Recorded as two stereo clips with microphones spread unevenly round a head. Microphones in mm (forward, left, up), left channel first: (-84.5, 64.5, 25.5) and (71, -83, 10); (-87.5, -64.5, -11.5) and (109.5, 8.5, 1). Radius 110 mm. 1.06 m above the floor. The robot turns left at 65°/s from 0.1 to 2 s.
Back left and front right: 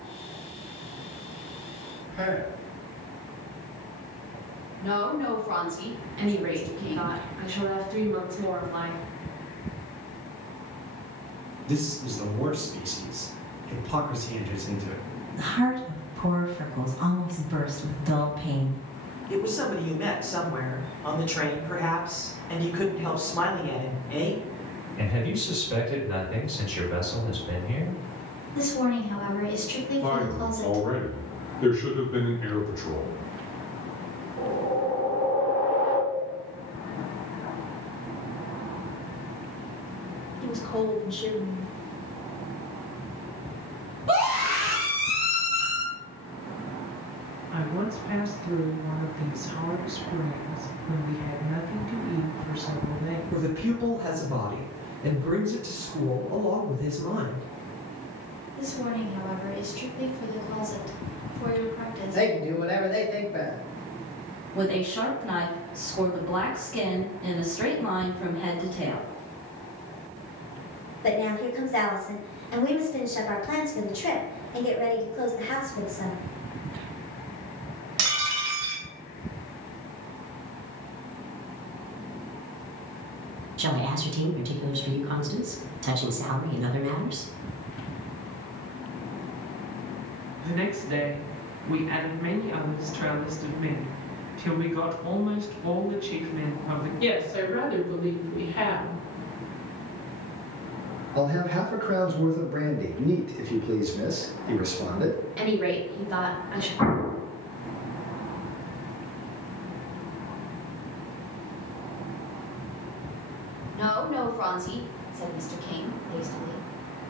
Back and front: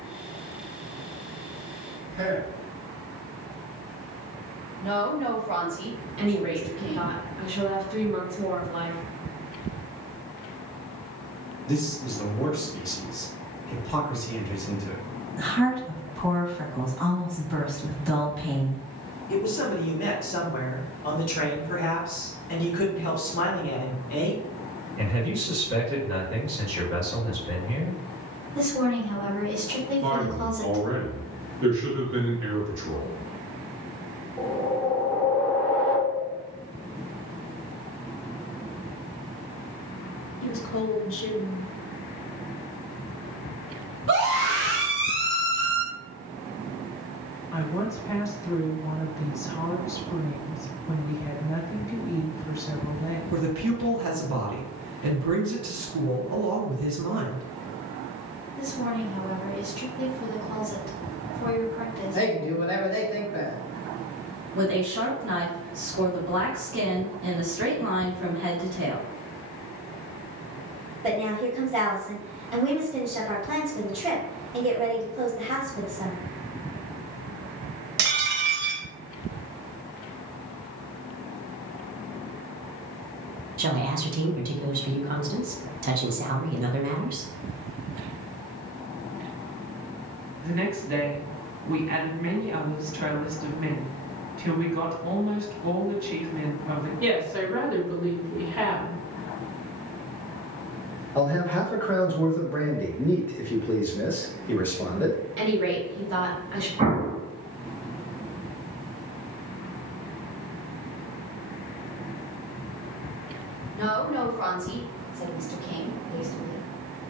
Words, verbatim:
Hey. No, no, Francie. Any rate, okay? God, I shall have three months more of life. This is the worst species. Hypocrisy enters into it. The heart of poor Freckles almost burst with dull pain. It was somebody you met somewhere, on the train perhaps, and you couldn't help smiling at him, eh? And have you suspected nothing since your vessel has been here? This warning, however, is strictly for Fine, the closet. Already. There should have been an air patrol. It was cold and shivering. I once passed through one of these hot springs when we had nothing to eat for several days. Where the pupil has a body and brings it to school along with his mind. This warning, however, is strictly for the closet. For your practice. They can do whatever they think best. With a sharp knife, score the black skin in a straight line from head to tail. But now here comes Allison, and we must finish up our plans for the trip and get ready to close the house for the summer. Shall I ascertain particulars for you, Constance, touching salary and other matters? The next day, we added many others to our list of men, till we got almost all the chief men of the... Yes, I rather believe we have. I'll have half a crown's worth of brandy. Neat, if you please, miss, he responded. At any rate, he thought I should... No, no, Francie, said Mister King, hastily.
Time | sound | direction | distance
2.1 | a man speaking | 45° left | 1.7 m
4.8 | a woman speaking | 85° left | 1.0 m
6.2 | a woman speaking | 40° right | 0.8 m
11.7 | a man speaking | 95° right | 0.9 m
15.4 | a woman speaking | 60° right | 1.1 m
19.3 | a man speaking | 140° right | 0.9 m
25.0 | a man speaking | 45° left | 1.5 m
28.6 | a woman speaking | 90° left | 1.3 m
30.0 | a man speaking | 60° left | 1.0 m
34.4 | a whoosh | 75° right | 1.1 m
40.4 | a woman speaking | 135° right | 0.7 m
44.1 | a scream | 5° left | 1.1 m
47.5 | a woman speaking | 85° right | 0.7 m
53.3 | a man speaking | 35° left | 0.6 m
58.6 | a woman speaking | 110° left | 1.4 m
62.1 | a man speaking | 160° right | 1.1 m
64.5 | a woman speaking | 50° left | 1.0 m
71.0 | a woman speaking | 85° left | 1.2 m
78.0 | dishes clattering | 20° right | 0.5 m
83.6 | a woman speaking | 25° right | 0.6 m
90.4 | a woman speaking | 25° right | 0.9 m
97.0 | a woman speaking | 100° left | 1.0 m
101.2 | a man speaking | 80° right | 0.7 m
105.4 | a woman speaking | 35° left | 1.1 m
106.8 | an explosion | 70° left | 0.5 m
113.7 | a woman speaking | 105° left | 1.4 m